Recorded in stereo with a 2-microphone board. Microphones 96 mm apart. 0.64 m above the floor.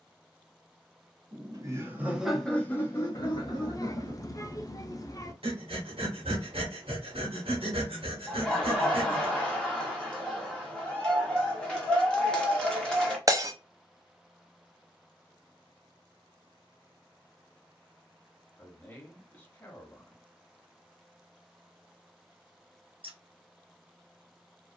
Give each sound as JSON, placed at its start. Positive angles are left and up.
{"t": 1.3, "sound": "laughter", "side_deg": -45, "distance_m": 0.9}
{"t": 3.1, "sound": "a child speaking", "side_deg": 35, "distance_m": 0.5}
{"t": 5.4, "sound": "breathing", "side_deg": -85, "distance_m": 0.9}
{"t": 8.3, "sound": "laughter", "side_deg": 10, "distance_m": 0.7}
{"t": 13.3, "sound": "breaking glass", "side_deg": -35, "distance_m": 0.6}
{"t": 18.6, "sound": "a man speaking", "side_deg": 20, "distance_m": 1.0}
{"t": 23.0, "sound": "keys jangling", "side_deg": -70, "distance_m": 0.6}